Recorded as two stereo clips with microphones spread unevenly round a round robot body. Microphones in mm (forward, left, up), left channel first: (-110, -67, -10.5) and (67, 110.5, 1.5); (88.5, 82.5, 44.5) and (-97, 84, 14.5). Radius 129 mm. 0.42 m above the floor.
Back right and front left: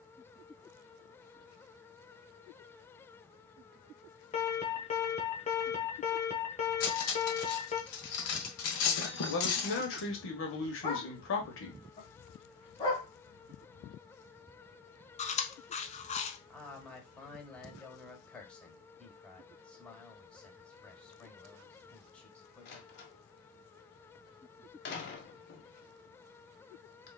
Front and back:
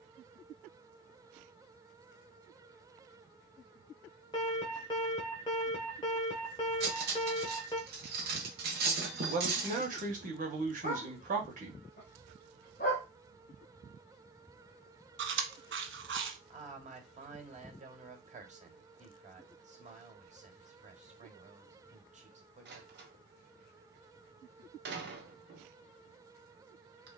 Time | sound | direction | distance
4.3 | an alarm | 75° right | 1.1 m
6.8 | cutlery clinking | 155° right | 1.3 m
9.3 | a man speaking | 155° right | 1.8 m
10.8 | a dog barking | 65° right | 2 m
15.2 | chewing | 160° left | 1.0 m
16.5 | a man speaking | 140° left | 1.7 m
22.6 | a door slam | straight behind | 1.5 m